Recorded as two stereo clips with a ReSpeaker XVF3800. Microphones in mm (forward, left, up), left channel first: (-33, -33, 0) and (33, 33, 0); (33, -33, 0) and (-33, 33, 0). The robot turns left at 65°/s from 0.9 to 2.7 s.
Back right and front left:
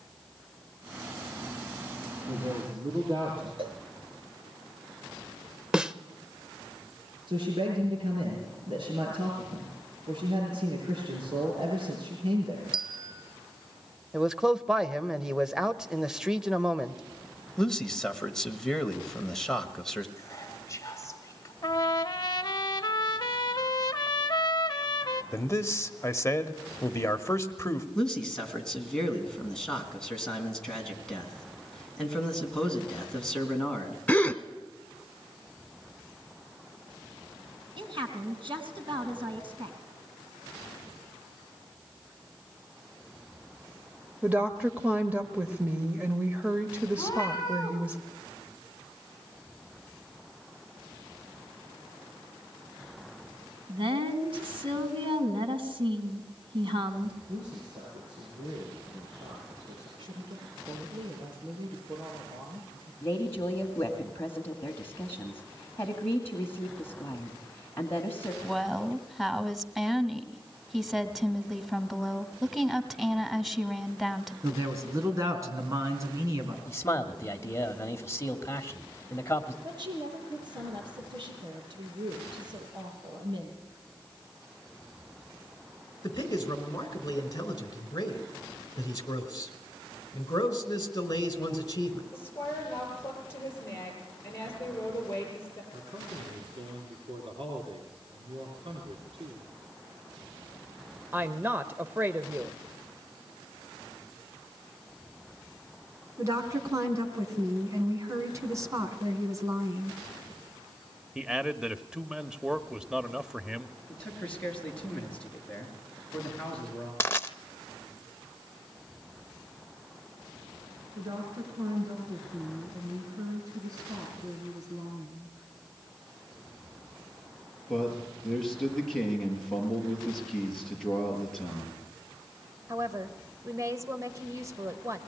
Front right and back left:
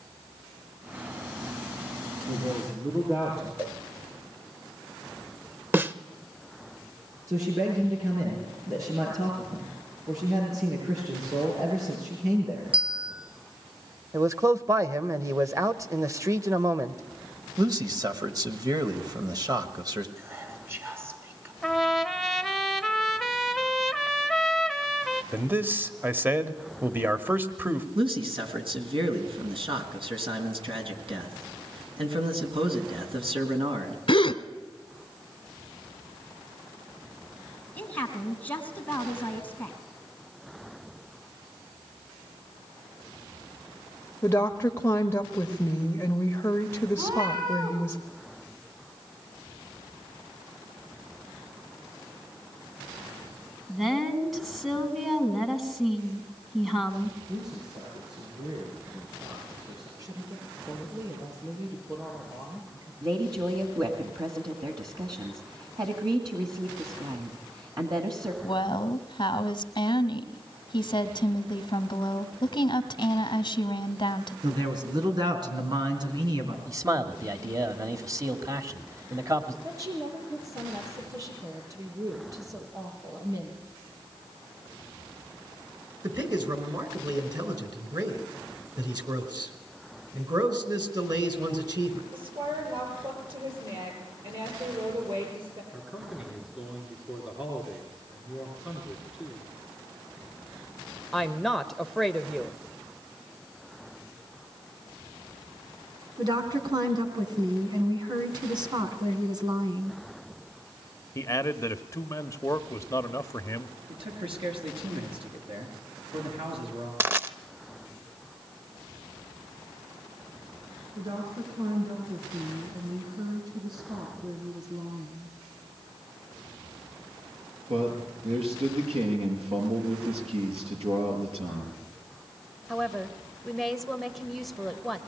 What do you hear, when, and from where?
2.3 s a man speaking: 105° left, 6 m; by 3.5 s 75° left, 6 m
3.6 s a cowbell: 70° left, 1.8 m
5.7 s a snare drum: 110° left, 0.7 m
7.3 s a man speaking: 80° left, 6.5 m
12.7 s a bell: 60° left, 2.5 m
14.1 s a man speaking: 125° left, 0.9 m
17.6 s a man speaking: 145° left, 1.6 m
20.2 s whispering: 175° right, 2 m
21.6 s a trumpet: 130° right, 0.8 m
25.3 s a man speaking: 170° right, 1.3 m
27.9 s a man speaking: 145° left, 4 m
34.1 s a gasp: 60° right, 0.9 m
37.8 s a woman speaking: 25° left, 3 m
44.2 s a woman speaking: 10° right, 1.1 m
47.0 s a cat meowing: 175° left, 9.5 m
53.7 s a woman speaking: 45° left, 3 m
57.3 s a man speaking: 90° left, 9 m
60.0 s a woman speaking: 85° left, 8 m
63.0 s a woman speaking: 165° left, 2.0 m
68.4 s a woman speaking: 40° right, 1.6 m
74.4 s a man speaking: 100° left, 4 m
76.7 s a man speaking: 175° left, 1.8 m
79.6 s a woman speaking: 85° left, 7.5 m
86.0 s a man speaking: 175° left, 3.5 m
92.1 s a woman speaking: 160° left, 9.5 m
95.7 s a man speaking: 55° left, 4 m
101.1 s a woman speaking: 35° left, 0.8 m
106.2 s a woman speaking: 100° left, 3.5 m
111.2 s a man speaking: 30° right, 1.0 m
113.9 s a man speaking: 150° left, 6.5 m
117.0 s crushing: straight behind, 0.7 m
121.0 s a woman speaking: 95° left, 4.5 m
127.7 s a man speaking: 140° left, 6.5 m
132.7 s a woman speaking: 45° left, 1.6 m